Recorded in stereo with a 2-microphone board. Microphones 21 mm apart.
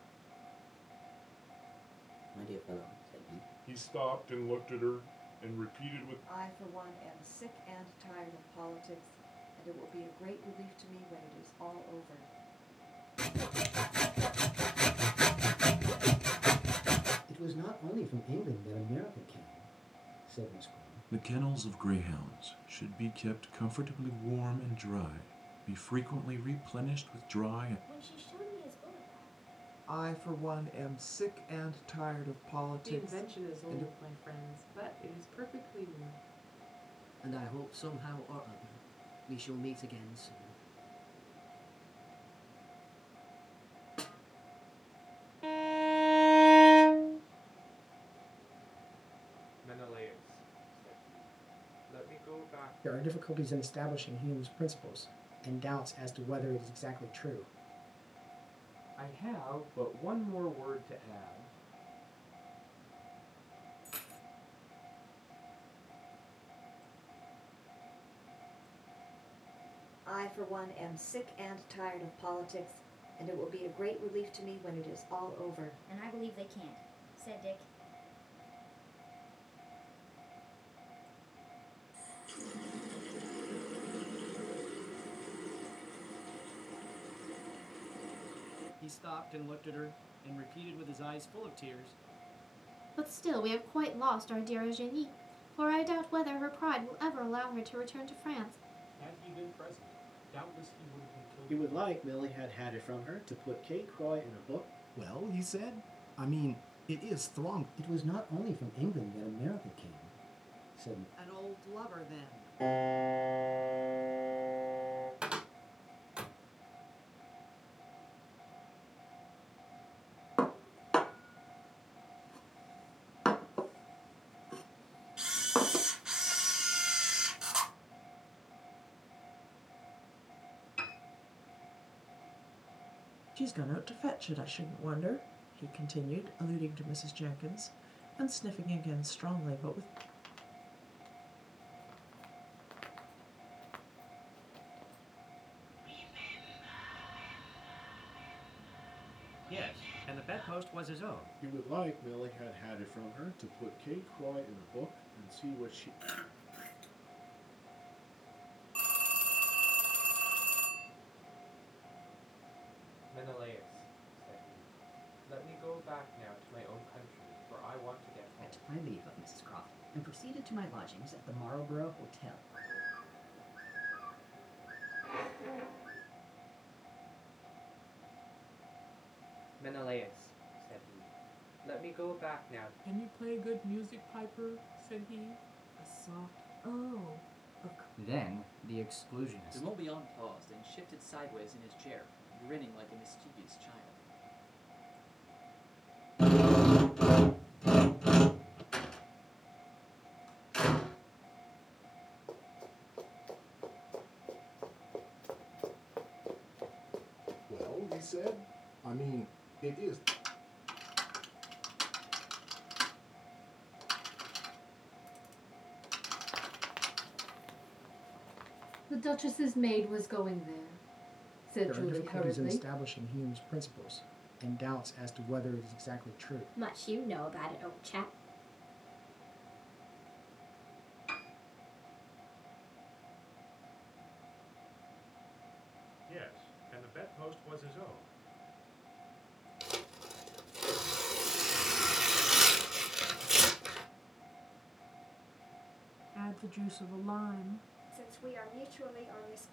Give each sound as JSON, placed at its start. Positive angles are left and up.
{"t": 2.3, "sound": "a man speaking", "side_deg": 0, "distance_m": 2.5}
{"t": 3.7, "sound": "a man speaking", "side_deg": 40, "distance_m": 2.5}
{"t": 6.3, "sound": "a woman speaking", "side_deg": 55, "distance_m": 2.5}
{"t": 13.2, "sound": "sawing", "side_deg": 30, "distance_m": 0.7}
{"t": 17.3, "sound": "a man speaking", "side_deg": 35, "distance_m": 2.5}
{"t": 21.1, "sound": "a man speaking", "side_deg": -10, "distance_m": 1.1}
{"t": 27.9, "sound": "a woman speaking", "side_deg": 35, "distance_m": 3.5}
{"t": 29.9, "sound": "a woman speaking", "side_deg": 25, "distance_m": 1.1}
{"t": 32.9, "sound": "a woman speaking", "side_deg": -35, "distance_m": 1.7}
{"t": 37.2, "sound": "a man speaking", "side_deg": 25, "distance_m": 1.1}
{"t": 44.0, "sound": "a snare drum", "side_deg": 30, "distance_m": 0.6}
{"t": 45.4, "sound": "a violin", "side_deg": -20, "distance_m": 1.0}
{"t": 49.6, "sound": "a man speaking", "side_deg": 50, "distance_m": 2.5}
{"t": 52.8, "sound": "a man speaking", "side_deg": 20, "distance_m": 1.5}
{"t": 59.0, "sound": "a man speaking", "side_deg": -10, "distance_m": 1.4}
{"t": 63.9, "sound": "keys jangling", "side_deg": -10, "distance_m": 0.7}
{"t": 70.0, "sound": "a woman speaking", "side_deg": 50, "distance_m": 2.5}
{"t": 75.9, "sound": "a woman speaking", "side_deg": 0, "distance_m": 2.0}
{"t": 81.9, "sound": "a running tap", "side_deg": 0, "distance_m": 1.0}
{"t": 88.8, "sound": "a man speaking", "side_deg": 5, "distance_m": 1.1}
{"t": 93.0, "sound": "a woman speaking", "side_deg": 0, "distance_m": 1.3}
{"t": 99.0, "sound": "a man speaking", "side_deg": 40, "distance_m": 3.5}
{"t": 101.5, "sound": "a man speaking", "side_deg": -30, "distance_m": 2.0}
{"t": 105.0, "sound": "a man speaking", "side_deg": -10, "distance_m": 1.1}
{"t": 107.8, "sound": "a man speaking", "side_deg": 20, "distance_m": 1.4}
{"t": 111.2, "sound": "a woman speaking", "side_deg": 15, "distance_m": 1.2}
{"t": 112.6, "sound": "a piano", "side_deg": 50, "distance_m": 2.5}
{"t": 115.2, "sound": "a cupboard door", "side_deg": -45, "distance_m": 1.9}
{"t": 120.4, "sound": "dishes clattering", "side_deg": 30, "distance_m": 0.8}
{"t": 125.2, "sound": "a camera shutter", "side_deg": -30, "distance_m": 2.0}
{"t": 130.8, "sound": "a piano", "side_deg": 60, "distance_m": 2.5}
{"t": 133.4, "sound": "a woman speaking", "side_deg": 10, "distance_m": 1.2}
{"t": 140.0, "sound": "footsteps", "side_deg": 45, "distance_m": 3.0}
{"t": 145.4, "sound": "whispering", "side_deg": -25, "distance_m": 1.8}
{"t": 149.5, "sound": "a man speaking", "side_deg": 15, "distance_m": 1.2}
{"t": 151.4, "sound": "a man speaking", "side_deg": 5, "distance_m": 2.0}
{"t": 156.0, "sound": "chewing", "side_deg": 55, "distance_m": 3.0}
{"t": 158.8, "sound": "a phone ringing", "side_deg": 70, "distance_m": 2.5}
{"t": 163.1, "sound": "a man speaking", "side_deg": 40, "distance_m": 3.5}
{"t": 168.4, "sound": "a man speaking", "side_deg": 5, "distance_m": 1.5}
{"t": 172.5, "sound": "a bird", "side_deg": 35, "distance_m": 3.0}
{"t": 175.0, "sound": "a squeak", "side_deg": 20, "distance_m": 1.6}
{"t": 179.6, "sound": "a man speaking", "side_deg": 55, "distance_m": 2.5}
{"t": 182.8, "sound": "a woman speaking", "side_deg": -25, "distance_m": 1.5}
{"t": 185.8, "sound": "a woman speaking", "side_deg": -25, "distance_m": 1.2}
{"t": 188.0, "sound": "a man speaking", "side_deg": 5, "distance_m": 1.1}
{"t": 189.5, "sound": "a man speaking", "side_deg": -25, "distance_m": 2.5}
{"t": 196.2, "sound": "a drill", "side_deg": 25, "distance_m": 1.4}
{"t": 198.7, "sound": "a door slam", "side_deg": 30, "distance_m": 1.2}
{"t": 202.3, "sound": "running footsteps", "side_deg": 65, "distance_m": 2.5}
{"t": 207.5, "sound": "a man speaking", "side_deg": 35, "distance_m": 3.5}
{"t": 210.1, "sound": "typing on a keyboard", "side_deg": -15, "distance_m": 1.8}
{"t": 216.3, "sound": "footsteps", "side_deg": -55, "distance_m": 1.2}
{"t": 218.9, "sound": "a woman speaking", "side_deg": 50, "distance_m": 2.0}
{"t": 221.7, "sound": "a man speaking", "side_deg": 20, "distance_m": 1.1}
{"t": 226.6, "sound": "a woman speaking", "side_deg": -5, "distance_m": 1.9}
{"t": 231.1, "sound": "a piano", "side_deg": 40, "distance_m": 3.0}
{"t": 236.1, "sound": "a man speaking", "side_deg": -40, "distance_m": 1.8}
{"t": 239.6, "sound": "tearing paper", "side_deg": -20, "distance_m": 1.9}
{"t": 246.2, "sound": "a woman speaking", "side_deg": -20, "distance_m": 1.1}
{"t": 247.9, "sound": "a woman speaking", "side_deg": 20, "distance_m": 2.0}